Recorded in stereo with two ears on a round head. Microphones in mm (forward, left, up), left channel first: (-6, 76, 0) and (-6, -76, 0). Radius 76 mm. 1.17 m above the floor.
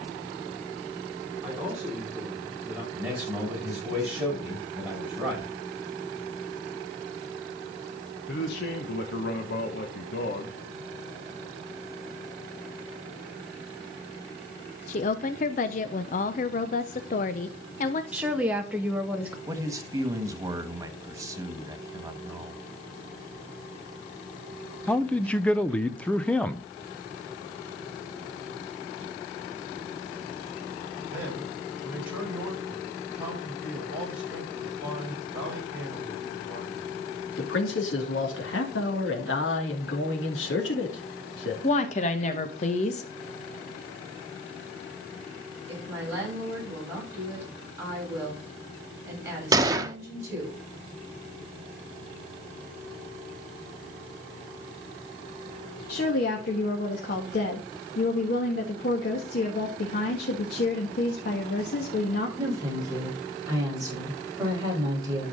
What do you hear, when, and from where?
1.4 s a man speaking: 10° right (ahead or behind), 4.5 m
2.9 s a man speaking: 10° right (ahead or behind), 7 m
8.3 s a man speaking: 65° left (ahead or behind), 1.4 m
14.9 s a woman speaking: 45° left (ahead or behind), 0.6 m
18.1 s a woman speaking: 10° right (ahead or behind), 1.5 m
19.5 s a man speaking: 20° right (ahead or behind), 1.4 m
24.9 s a man speaking: 5° left (ahead or behind), 0.6 m
31.1 s a man speaking: 10° right (ahead or behind), 7.5 m
37.4 s a man speaking: 85° left, 2.5 m
41.6 s a woman speaking: 40° left (ahead or behind), 1.2 m
45.7 s a woman speaking: 15° right (ahead or behind), 7.5 m
49.5 s a gunshot: 20° right (ahead or behind), 0.7 m
55.9 s a woman speaking: 65° left (ahead or behind), 1.7 m
62.4 s a woman speaking: 20° right (ahead or behind), 4.5 m